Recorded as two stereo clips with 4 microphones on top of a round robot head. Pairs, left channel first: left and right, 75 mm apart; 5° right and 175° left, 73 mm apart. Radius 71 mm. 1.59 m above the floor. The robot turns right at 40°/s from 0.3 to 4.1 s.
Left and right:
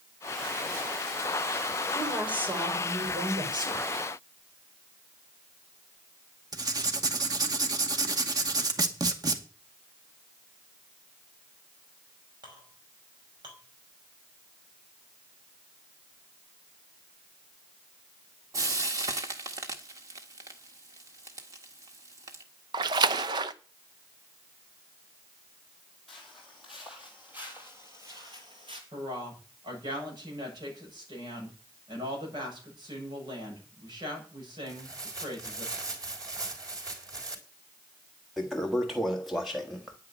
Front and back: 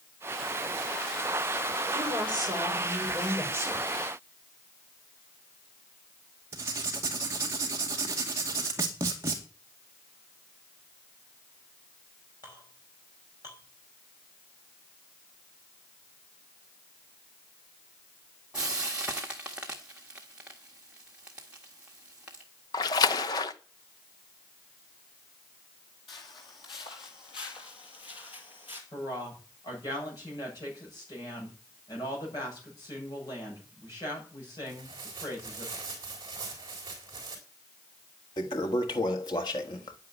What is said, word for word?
Nossa, linda. Hurrah! Our gallant team now takes its stand, and all the baskets soon will land. We shout, we sing, the praises of the Gerber toilet flushing.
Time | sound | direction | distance
1.9 | a woman speaking | 170° right | 7 m
6.5 | writing | 125° right | 2 m
12.4 | a clink | 55° right | 5.5 m
18.5 | frying | 105° right | 1.3 m
22.7 | a splash | 50° right | 0.7 m
26.1 | footsteps | straight ahead | 3.5 m
28.9 | a woman speaking | 50° right | 8.5 m
34.7 | tearing paper | 125° right | 4 m
38.4 | a toilet flushing | straight ahead | 1.4 m